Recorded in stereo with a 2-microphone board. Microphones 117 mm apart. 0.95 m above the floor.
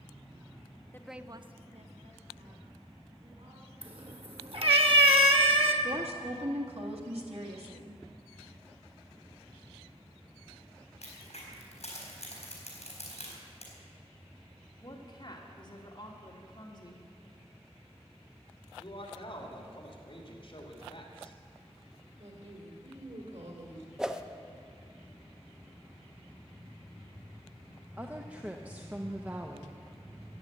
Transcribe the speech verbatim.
The brave wasp says, doors opened and closed mysteriously. What cat was ever awkward and clumsy? You are now on a comics page and show with cats. Other trips from the valley.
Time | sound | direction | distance
0.9 | a woman speaking | 20° left (ahead or behind) | 0.6 m
3.8 | a cat meowing | 55° right (ahead or behind) | 1.1 m
5.8 | a woman speaking | 65° right (ahead or behind) | 1.9 m
11.0 | a crack | 75° left (ahead or behind) | 4 m
14.8 | a woman speaking | 40° left (ahead or behind) | 2.5 m
18.8 | a man speaking | 50° left (ahead or behind) | 2.5 m
22.2 | a woman speaking | 75° right (ahead or behind) | 3 m
24.0 | a whoosh | 5° right (ahead or behind) | 0.6 m
28.0 | a woman speaking | 15° right (ahead or behind) | 0.8 m